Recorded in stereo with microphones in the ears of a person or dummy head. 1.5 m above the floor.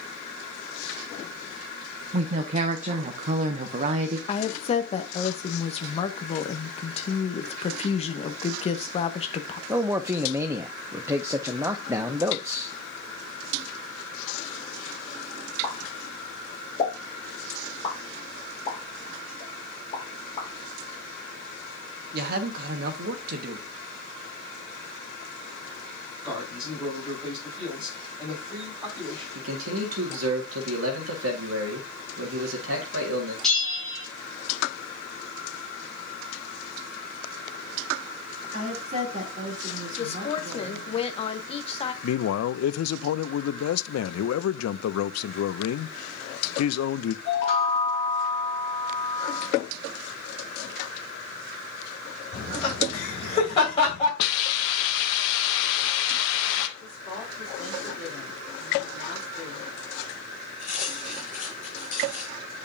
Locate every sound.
2.1 s a woman speaking: 45° right (ahead or behind), 0.7 m
4.3 s a woman speaking: 30° left (ahead or behind), 0.9 m
9.7 s a man speaking: 15° right (ahead or behind), 0.5 m
15.6 s a pop: 30° left (ahead or behind), 3 m
22.1 s a man speaking: 55° right (ahead or behind), 1.2 m
26.2 s a man speaking: 5° right (ahead or behind), 5 m
29.4 s a man speaking: 90° right, 2.0 m
33.4 s a bell: centre (ahead or behind), 3 m
38.5 s a woman speaking: 40° right (ahead or behind), 3.5 m
40.0 s a woman speaking: 25° left (ahead or behind), 0.9 m
42.0 s a man speaking: 85° left, 0.5 m
47.2 s a chime: 35° left (ahead or behind), 4.5 m
52.3 s laughter: 25° left (ahead or behind), 5 m
54.2 s a hiss: 80° left, 1.1 m
56.8 s a woman speaking: 30° left (ahead or behind), 4.5 m
60.6 s cutlery clinking: 40° left (ahead or behind), 5 m